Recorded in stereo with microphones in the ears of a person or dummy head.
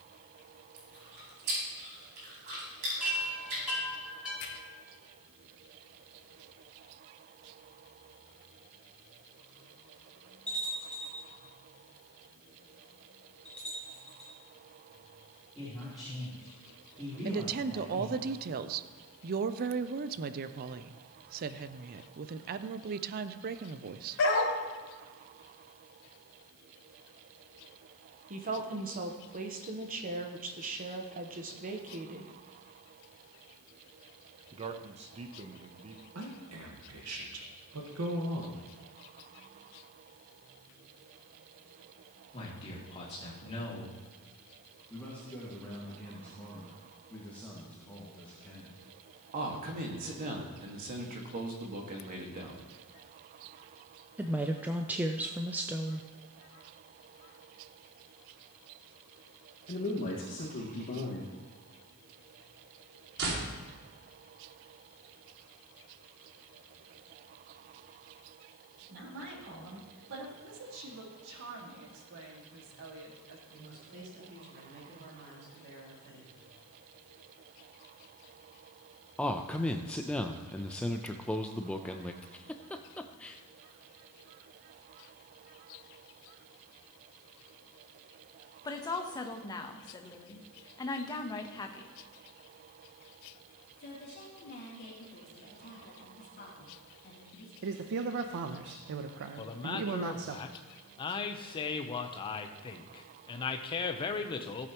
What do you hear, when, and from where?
0.8 s chewing: 55° right (ahead or behind), 5 m
3.0 s a chime: 5° right (ahead or behind), 3.5 m
4.4 s a finger snap: 80° left, 2.5 m
10.5 s a bell: 5° left (ahead or behind), 2 m
15.6 s a man speaking: centre (ahead or behind), 3.5 m
17.2 s a woman speaking: 50° right (ahead or behind), 0.6 m
24.2 s a dog barking: 80° left, 3.5 m
28.3 s a woman speaking: 40° right (ahead or behind), 1.2 m
34.5 s a man speaking: 35° right (ahead or behind), 0.9 m
36.1 s a man speaking: 75° right (ahead or behind), 1.5 m
42.3 s a man speaking: 30° left (ahead or behind), 3 m
44.9 s a man speaking: 10° left (ahead or behind), 2.0 m
49.3 s a man speaking: 45° right (ahead or behind), 1.9 m
54.2 s a woman speaking: 10° right (ahead or behind), 0.5 m
59.7 s a man speaking: 40° left (ahead or behind), 1.9 m
63.2 s a door slam: 65° right (ahead or behind), 2.5 m
68.9 s a woman speaking: 80° right, 4 m
70.4 s a woman speaking: 70° right (ahead or behind), 2 m
73.5 s a man speaking: 55° right (ahead or behind), 5.5 m
79.2 s a man speaking: 5° left (ahead or behind), 0.6 m
82.2 s a giggle: 5° left (ahead or behind), 0.6 m
88.7 s a woman speaking: 25° left (ahead or behind), 1.1 m
93.8 s a woman speaking: 50° left (ahead or behind), 2.5 m
97.6 s a man speaking: 60° right (ahead or behind), 0.7 m
99.4 s a man speaking: 25° left (ahead or behind), 0.8 m